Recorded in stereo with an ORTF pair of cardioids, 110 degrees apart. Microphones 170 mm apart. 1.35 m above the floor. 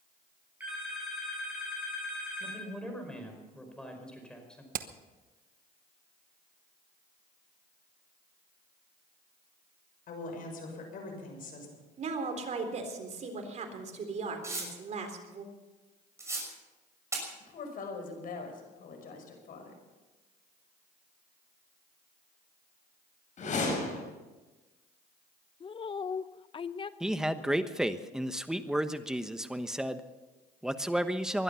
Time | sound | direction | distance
0.6 | a phone ringing | 10° right | 8 m
2.4 | a man speaking | 5° left | 5 m
4.7 | hammering | 55° right | 1.2 m
10.1 | a woman speaking | 55° left | 6.5 m
12.0 | a woman speaking | 45° right | 3.5 m
14.4 | tearing paper | 15° right | 6.5 m
17.4 | a woman speaking | 55° left | 5.5 m
23.4 | a whoosh | 45° left | 6 m
25.6 | a woman speaking | 30° left | 0.8 m
27.0 | a man speaking | 5° right | 1.1 m